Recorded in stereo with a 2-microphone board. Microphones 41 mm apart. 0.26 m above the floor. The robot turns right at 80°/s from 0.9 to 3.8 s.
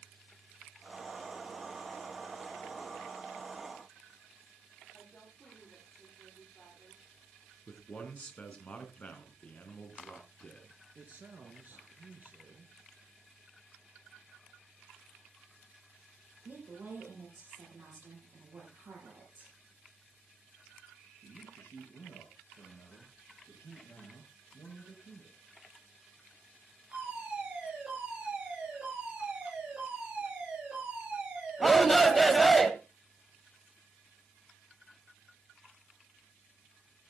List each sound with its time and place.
4.9 s a woman speaking: 20° left (ahead or behind), 10 m
7.7 s a man speaking: 30° left (ahead or behind), 3 m
10.9 s a man speaking: 40° right (ahead or behind), 4 m
16.4 s a woman speaking: 50° right (ahead or behind), 8 m
21.2 s a man speaking: 80° left, 5 m
26.9 s a fire alarm: 25° right (ahead or behind), 8 m
31.6 s a shout: 5° left (ahead or behind), 1.3 m